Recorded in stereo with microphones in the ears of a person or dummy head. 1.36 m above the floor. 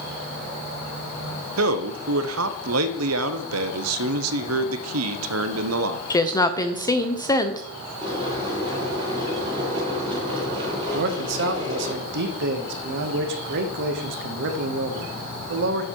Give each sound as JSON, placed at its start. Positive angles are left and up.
{"t": 1.6, "sound": "a man speaking", "side_deg": -80, "distance_m": 0.7}
{"t": 6.1, "sound": "a woman speaking", "side_deg": 20, "distance_m": 0.6}
{"t": 8.0, "sound": "boiling", "side_deg": -25, "distance_m": 3.0}
{"t": 10.9, "sound": "a man speaking", "side_deg": -55, "distance_m": 0.9}